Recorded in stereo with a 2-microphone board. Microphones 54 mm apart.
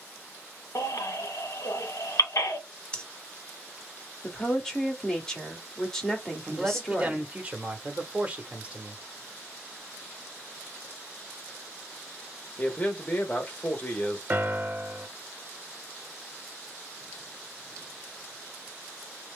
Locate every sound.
0.8 s a baby crying: 80° left, 1.1 m
2.9 s breathing: 15° left (ahead or behind), 0.7 m
4.2 s a woman speaking: 10° left (ahead or behind), 1.4 m
6.5 s a man speaking: 25° right (ahead or behind), 0.9 m
12.6 s a man speaking: 30° left (ahead or behind), 0.9 m
14.3 s a piano: 40° right (ahead or behind), 0.5 m